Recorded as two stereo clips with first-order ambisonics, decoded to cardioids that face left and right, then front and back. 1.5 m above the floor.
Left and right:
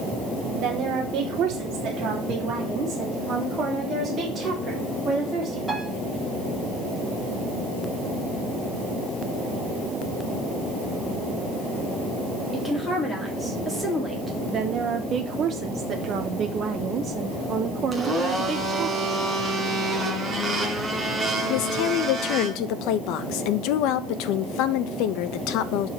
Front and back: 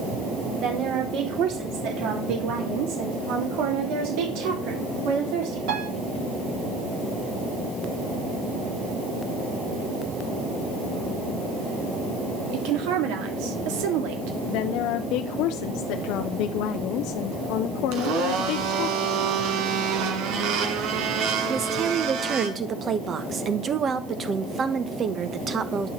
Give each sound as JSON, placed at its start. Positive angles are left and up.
{"t": 0.5, "sound": "a woman speaking", "azimuth_deg": -135, "distance_m": 3.0}
{"t": 5.7, "sound": "a piano", "azimuth_deg": 180, "distance_m": 8.0}
{"t": 12.5, "sound": "a woman speaking", "azimuth_deg": 175, "distance_m": 3.0}
{"t": 14.4, "sound": "a woman speaking", "azimuth_deg": -30, "distance_m": 0.8}
{"t": 17.9, "sound": "a blender", "azimuth_deg": -170, "distance_m": 2.5}
{"t": 21.5, "sound": "a woman speaking", "azimuth_deg": 115, "distance_m": 1.1}